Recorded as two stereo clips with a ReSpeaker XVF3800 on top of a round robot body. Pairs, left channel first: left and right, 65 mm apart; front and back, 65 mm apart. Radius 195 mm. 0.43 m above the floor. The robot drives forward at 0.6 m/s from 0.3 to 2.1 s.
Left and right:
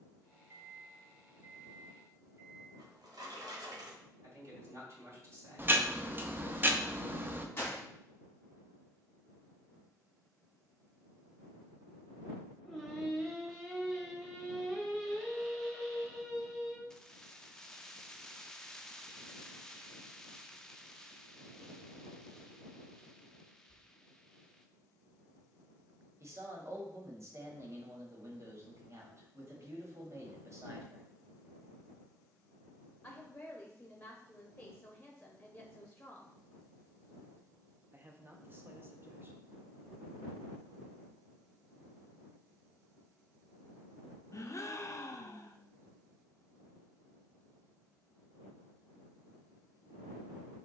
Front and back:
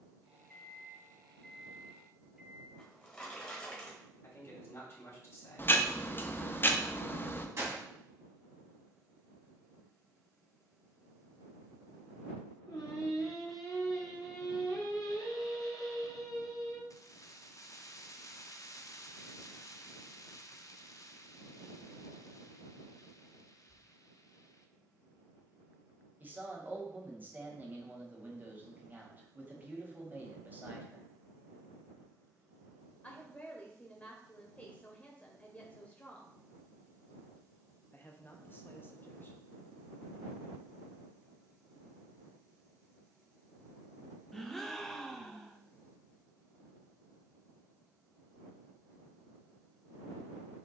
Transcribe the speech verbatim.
I think it is not too much to say. He saw an old woman standing in one of the windows looking out, with a beautiful maiden beside her. I have rarely seen a masculine face so handsome and yet so strong. I have not the slightest objection.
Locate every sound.
0.5 s a microwave: 50° right, 1.6 m; by 2.7 s 95° right, 1.4 m
2.8 s a drawer: 75° right, 1.5 m
4.2 s a man speaking: 50° right, 2.5 m
5.6 s ticking: 45° right, 0.8 m
7.6 s a gunshot: 145° left, 2.5 m
12.7 s singing: straight ahead, 1.3 m
16.9 s keys jangling: 10° left, 0.7 m
23.7 s a thud: 170° left, 2.0 m
26.2 s a man speaking: 120° right, 1.5 m
33.0 s a woman speaking: 40° left, 1.3 m
37.9 s a man speaking: 45° right, 1.0 m
44.3 s a gasp: 85° left, 0.7 m